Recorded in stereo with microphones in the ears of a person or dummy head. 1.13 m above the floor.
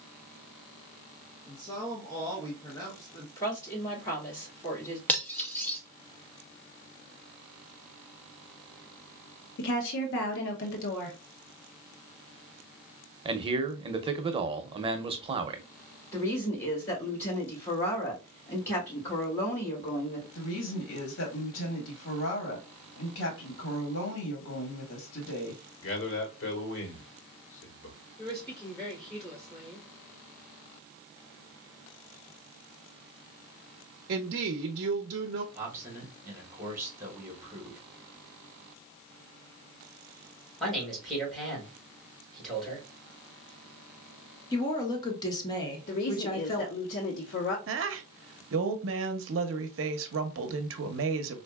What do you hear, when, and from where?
1.5 s a man speaking: 15° left (ahead or behind), 0.9 m
3.4 s a woman speaking: 15° left (ahead or behind), 2.5 m
5.1 s cutlery clinking: 10° left (ahead or behind), 0.7 m
9.6 s a woman speaking: 65° left (ahead or behind), 0.8 m
13.2 s a man speaking: 30° right (ahead or behind), 0.6 m
16.1 s a woman speaking: 15° left (ahead or behind), 3 m
20.4 s a woman speaking: 70° left (ahead or behind), 1.4 m
25.8 s a man speaking: 60° left (ahead or behind), 1.4 m
28.2 s a woman speaking: 5° left (ahead or behind), 3 m
34.1 s a woman speaking: 60° right (ahead or behind), 0.6 m
35.5 s a man speaking: 15° right (ahead or behind), 1.8 m
40.6 s a man speaking: centre (ahead or behind), 2 m
44.5 s a woman speaking: 20° left (ahead or behind), 1.2 m
45.9 s a woman speaking: 55° left (ahead or behind), 1.2 m
47.7 s a woman speaking: 65° right (ahead or behind), 0.7 m